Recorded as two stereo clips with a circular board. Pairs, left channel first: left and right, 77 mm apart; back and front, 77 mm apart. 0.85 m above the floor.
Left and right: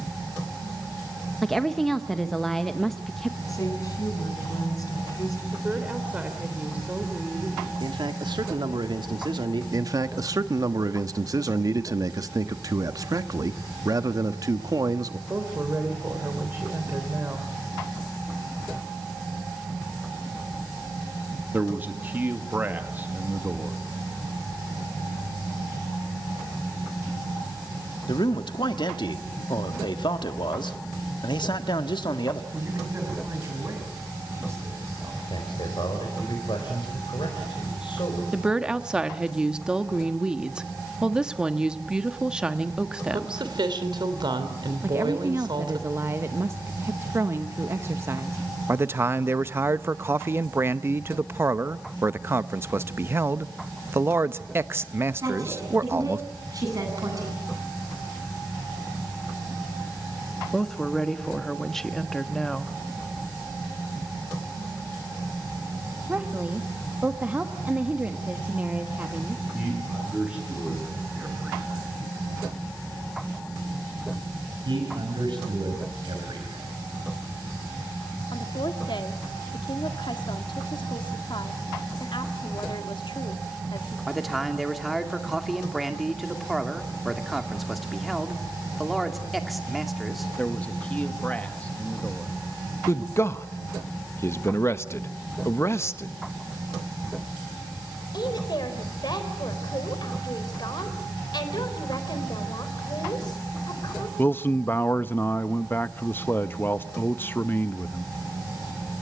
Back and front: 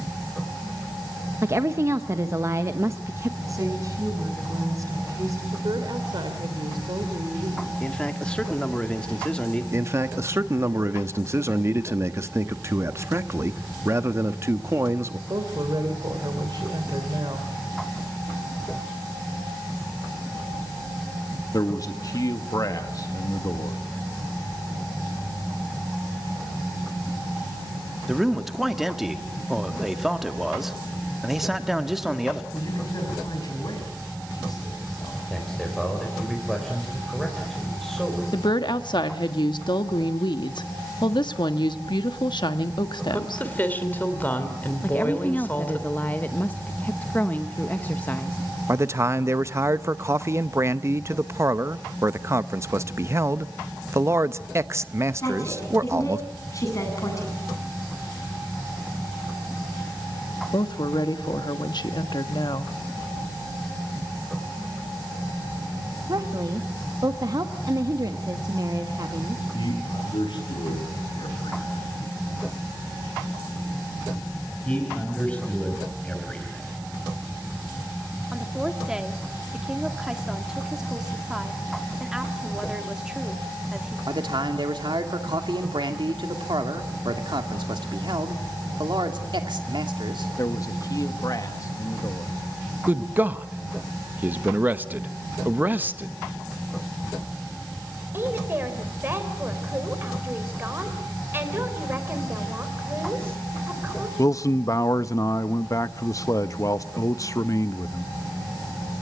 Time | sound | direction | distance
1.4 | a woman speaking | 5° left | 1.0 m
3.5 | a woman speaking | 45° left | 7.5 m
5.5 | a woman speaking | 20° right | 2.5 m
7.8 | a man speaking | 105° right | 1.9 m
9.7 | a man speaking | 55° right | 1.1 m
15.3 | a woman speaking | 30° right | 2.5 m
21.5 | a man speaking | 150° right | 1.6 m
28.1 | a man speaking | 85° left | 1.7 m
32.5 | a man speaking | 145° right | 7 m
35.3 | a man speaking | 95° left | 4 m
38.3 | a woman speaking | 170° right | 1.2 m
43.1 | a woman speaking | 110° right | 3 m
44.8 | a woman speaking | 125° right | 1.0 m
48.7 | a man speaking | 40° right | 0.6 m
55.2 | a woman speaking | 130° right | 9.5 m
60.5 | a woman speaking | 175° left | 1.3 m
66.1 | a woman speaking | 25° right | 1.4 m
69.5 | a man speaking | 165° right | 9 m
74.7 | a man speaking | 105° right | 4.5 m
78.3 | a woman speaking | 80° left | 1.6 m
84.1 | a man speaking | straight ahead | 2.5 m
90.4 | a man speaking | 160° left | 1.5 m
92.9 | a man speaking | 55° left | 1.0 m
98.1 | a woman speaking | 60° left | 4 m
104.2 | a man speaking | 145° left | 0.7 m